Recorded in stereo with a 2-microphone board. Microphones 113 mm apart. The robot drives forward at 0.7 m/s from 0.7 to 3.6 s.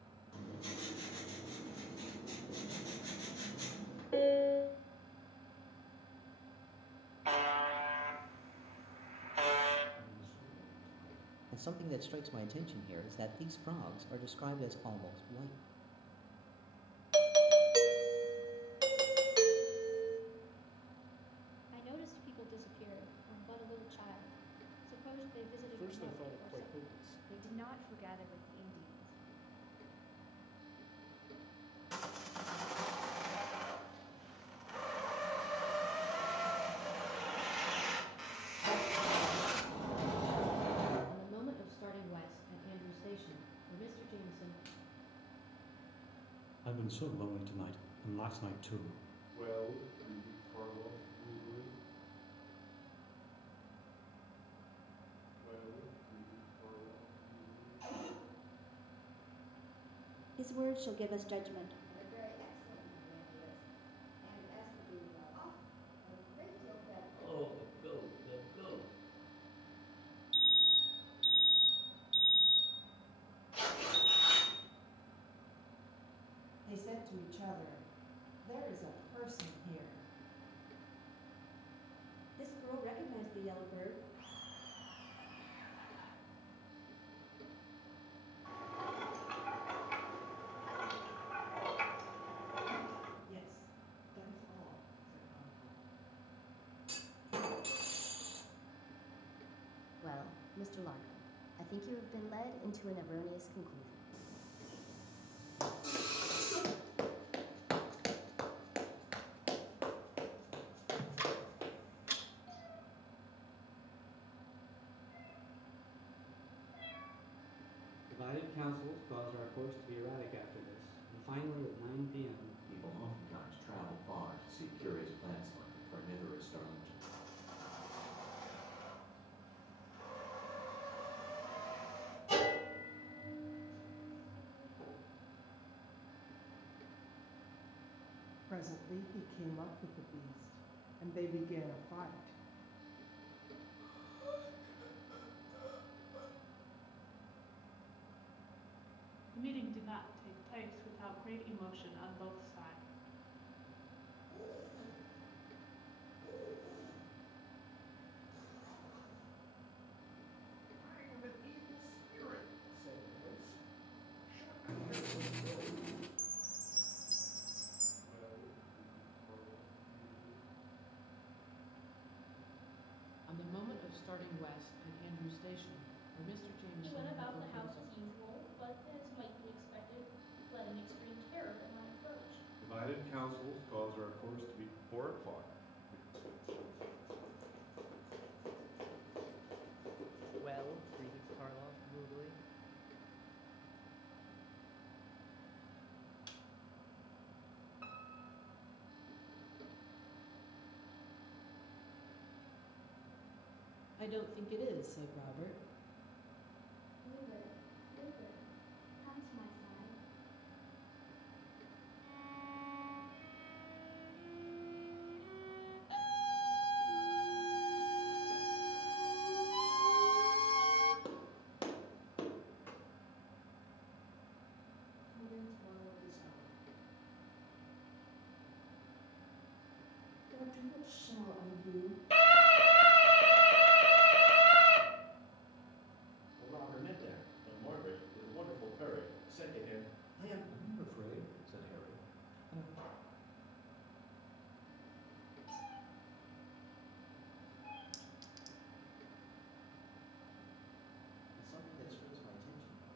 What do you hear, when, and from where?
0.3 s writing: 55° left (ahead or behind), 3.5 m; by 4.0 s 35° left (ahead or behind), 5 m
4.1 s a piano: 20° left (ahead or behind), 1.0 m
7.2 s a buzzer: 70° right (ahead or behind), 0.8 m
9.9 s a man speaking: 80° left, 3 m
11.5 s a man speaking: 55° right (ahead or behind), 0.5 m
17.1 s a doorbell: 40° right (ahead or behind), 0.6 m
21.7 s a woman speaking: 70° left (ahead or behind), 0.8 m
25.6 s a man speaking: 5° right (ahead or behind), 0.8 m
27.3 s a woman speaking: 15° right (ahead or behind), 0.9 m
31.9 s sawing: 5° right (ahead or behind), 0.9 m
38.6 s a sliding door: 75° left (ahead or behind), 4 m
41.1 s a woman speaking: 75° left (ahead or behind), 0.7 m
44.6 s a crack: 15° left (ahead or behind), 3 m
46.6 s a man speaking: 60° left (ahead or behind), 0.9 m
49.3 s a man speaking: 80° left, 4.5 m
55.4 s a man speaking: 75° left (ahead or behind), 1.6 m
57.8 s a cupboard door: 75° left (ahead or behind), 3.5 m
60.4 s a woman speaking: 55° right (ahead or behind), 0.7 m
61.9 s a woman speaking: 45° right (ahead or behind), 2 m
67.1 s a man speaking: 55° left (ahead or behind), 4 m
70.3 s a fire alarm: 5° right (ahead or behind), 1.5 m
73.5 s tearing paper: 55° left (ahead or behind), 5 m
76.7 s a woman speaking: 55° right (ahead or behind), 1.7 m
79.4 s a crack: 45° left (ahead or behind), 0.9 m
82.4 s a woman speaking: 75° left (ahead or behind), 1.6 m
84.1 s laughter: 45° left (ahead or behind), 4 m
88.5 s dishes clattering: 10° left (ahead or behind), 2.5 m
93.2 s a man speaking: 5° right (ahead or behind), 2 m
96.9 s a clunk: 55° right (ahead or behind), 1.0 m
100.0 s a woman speaking: 35° left (ahead or behind), 0.8 m
104.1 s singing: 50° left (ahead or behind), 1.6 m
105.6 s running footsteps: 25° left (ahead or behind), 2 m; by 111.7 s 25° right (ahead or behind), 2.5 m
111.0 s ticking: 20° right (ahead or behind), 0.8 m
112.5 s a cat meowing: 65° left (ahead or behind), 2.5 m
118.1 s a man speaking: 85° right, 0.9 m
122.7 s a man speaking: 45° left (ahead or behind), 4.5 m
127.0 s sawing: 35° left (ahead or behind), 1.8 m
132.3 s a bell: 75° left (ahead or behind), 4.5 m
138.5 s a woman speaking: 20° left (ahead or behind), 0.6 m
143.8 s breathing: 35° left (ahead or behind), 3 m
149.3 s a woman speaking: 5° left (ahead or behind), 2 m
154.3 s a zipper: 30° left (ahead or behind), 1.3 m
160.8 s a man speaking: 15° right (ahead or behind), 2.5 m
164.7 s writing: 10° left (ahead or behind), 0.7 m
166.2 s a chime: 50° right (ahead or behind), 0.6 m
168.0 s a man speaking: 70° left (ahead or behind), 4 m
173.3 s a woman speaking: 45° left (ahead or behind), 1.1 m
176.8 s a woman speaking: 55° left (ahead or behind), 2 m
182.6 s a man speaking: 15° right (ahead or behind), 2 m
184.8 s a man speaking: 5° right (ahead or behind), 0.8 m
186.1 s running footsteps: 55° left (ahead or behind), 2.5 m
190.4 s a man speaking: 5° left (ahead or behind), 0.7 m
196.3 s a snare drum: 40° left (ahead or behind), 0.8 m
197.8 s a piano: 20° right (ahead or behind), 1.2 m
204.0 s a woman speaking: 70° left (ahead or behind), 1.1 m
207.0 s a woman speaking: 45° left (ahead or behind), 4.5 m
212.0 s a violin: 50° right (ahead or behind), 0.9 m
215.9 s a scream: 55° left (ahead or behind), 0.7 m
221.1 s a clap: 50° left (ahead or behind), 1.5 m
222.7 s a gunshot: 20° left (ahead or behind), 0.7 m
225.1 s a man speaking: 85° left, 5 m
230.2 s a woman speaking: 35° right (ahead or behind), 2 m
232.1 s a scream: 65° left (ahead or behind), 1.5 m
236.4 s a man speaking: 80° left, 3.5 m
240.5 s a man speaking: 40° right (ahead or behind), 1.7 m
242.8 s a gunshot: 75° left (ahead or behind), 4.5 m
245.5 s a cat meowing: 50° left (ahead or behind), 3 m
247.9 s a clink: 35° right (ahead or behind), 0.7 m
251.4 s a man speaking: 80° left, 3.5 m